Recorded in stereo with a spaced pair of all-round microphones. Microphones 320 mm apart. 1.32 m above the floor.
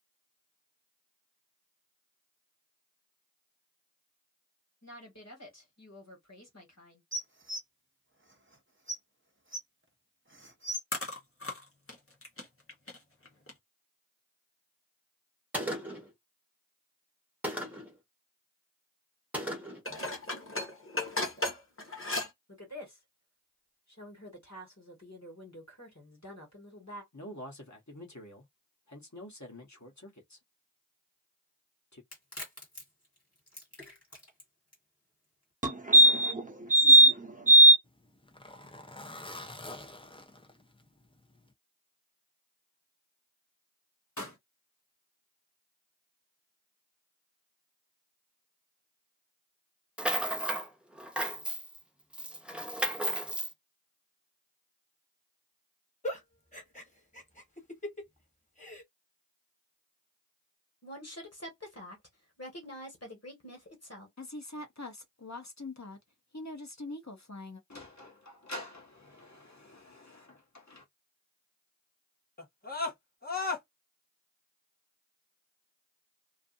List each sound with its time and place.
4.8 s a woman speaking: 55° left (ahead or behind), 1.8 m
7.1 s dishes clattering: 40° right (ahead or behind), 0.7 m
10.9 s chewing: 45° left (ahead or behind), 1.0 m
15.5 s a gunshot: 5° right (ahead or behind), 1.1 m
19.9 s dishes clattering: 40° left (ahead or behind), 1.0 m
22.5 s a woman speaking: 55° left (ahead or behind), 1.8 m
27.1 s a man speaking: 60° left (ahead or behind), 1.0 m
32.1 s a crack: 50° left (ahead or behind), 2.0 m
35.6 s a fire alarm: 25° right (ahead or behind), 0.8 m
37.8 s a zipper: 15° left (ahead or behind), 0.6 m
44.2 s a pop: 60° left (ahead or behind), 1.4 m
50.0 s a rattle: 5° right (ahead or behind), 0.5 m
56.0 s a giggle: 25° left (ahead or behind), 0.9 m
60.8 s a woman speaking: 50° left (ahead or behind), 1.2 m
64.2 s a woman speaking: 60° left (ahead or behind), 0.8 m
67.7 s a sliding door: 60° left (ahead or behind), 0.8 m
72.4 s a scream: 30° left (ahead or behind), 1.3 m